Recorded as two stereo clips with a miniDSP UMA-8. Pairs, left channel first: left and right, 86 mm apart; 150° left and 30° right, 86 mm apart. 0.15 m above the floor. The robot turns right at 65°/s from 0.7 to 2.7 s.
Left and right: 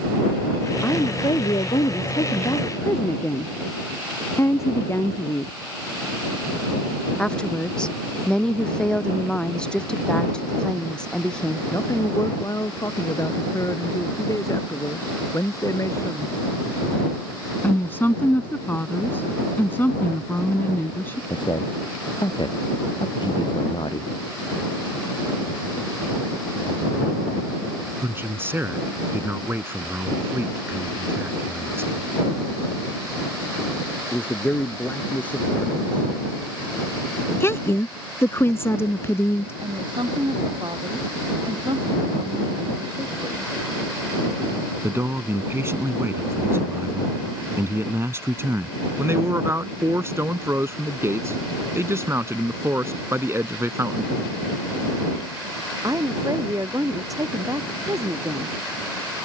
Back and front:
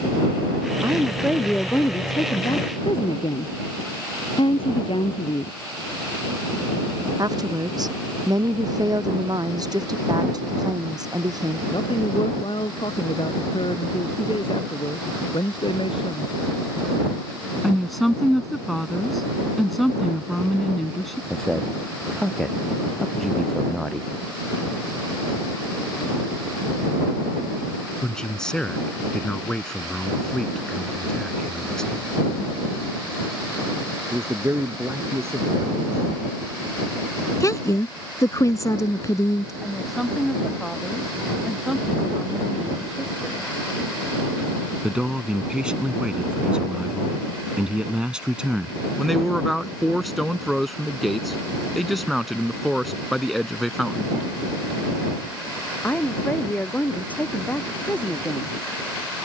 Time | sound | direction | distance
0.8 | a woman speaking | 25° left | ?
7.2 | a woman speaking | 10° left | ?
11.7 | a man speaking | 145° left | ?
17.6 | a woman speaking | 60° left | ?
21.3 | a man speaking | 65° left | ?
28.0 | a man speaking | 130° right | ?
34.1 | a man speaking | 25° left | ?
37.4 | a woman speaking | 135° left | ?
39.6 | a woman speaking | 115° right | ?
44.8 | a man speaking | 100° right | ?
49.0 | a man speaking | 120° right | ?
55.8 | a woman speaking | 140° right | ?